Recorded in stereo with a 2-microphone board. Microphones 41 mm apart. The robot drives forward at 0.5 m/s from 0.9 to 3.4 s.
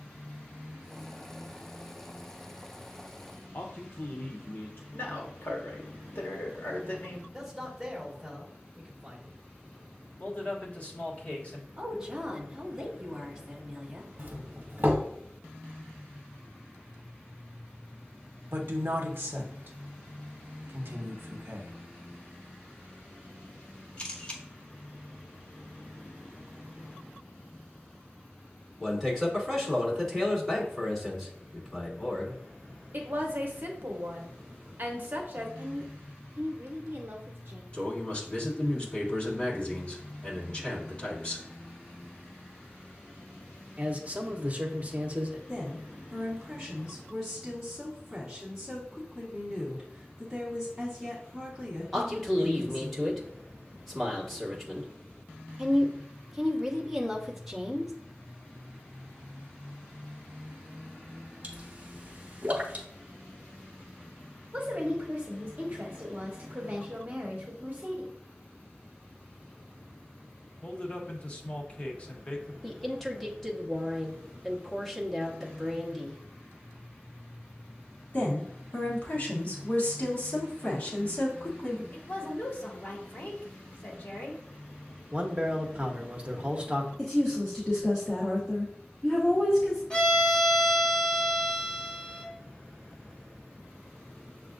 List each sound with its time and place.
3.5 s a man speaking: 55° left (ahead or behind), 0.5 m
4.9 s a man speaking: 60° left (ahead or behind), 1.2 m
7.3 s a man speaking: 5° left (ahead or behind), 2 m
10.2 s a man speaking: 35° left (ahead or behind), 1.5 m
11.8 s a woman speaking: 10° right (ahead or behind), 1.9 m
14.2 s a doorbell: 55° right (ahead or behind), 1.0 m
18.5 s a woman speaking: 55° right (ahead or behind), 0.8 m
24.0 s a camera shutter: 30° left (ahead or behind), 0.7 m
28.8 s a man speaking: 10° left (ahead or behind), 2.5 m
32.9 s a woman speaking: 45° right (ahead or behind), 0.8 m
35.6 s a woman speaking: 55° right (ahead or behind), 0.7 m
37.7 s a man speaking: 35° left (ahead or behind), 2 m
43.8 s a man speaking: 30° right (ahead or behind), 0.7 m
45.5 s a woman speaking: centre (ahead or behind), 1.2 m
51.9 s a man speaking: 5° left (ahead or behind), 1.4 m
55.6 s a woman speaking: centre (ahead or behind), 1.0 m
61.4 s a pop: 35° right (ahead or behind), 0.7 m
64.5 s a woman speaking: 35° right (ahead or behind), 0.9 m
70.6 s a man speaking: 35° left (ahead or behind), 0.9 m
72.6 s a woman speaking: 10° left (ahead or behind), 1.0 m
78.1 s a woman speaking: 40° left (ahead or behind), 1.0 m
81.9 s a woman speaking: 55° left (ahead or behind), 1.3 m
85.1 s a man speaking: 25° right (ahead or behind), 0.9 m
87.0 s a woman speaking: 10° left (ahead or behind), 0.8 m
89.9 s a violin: 25° left (ahead or behind), 2.5 m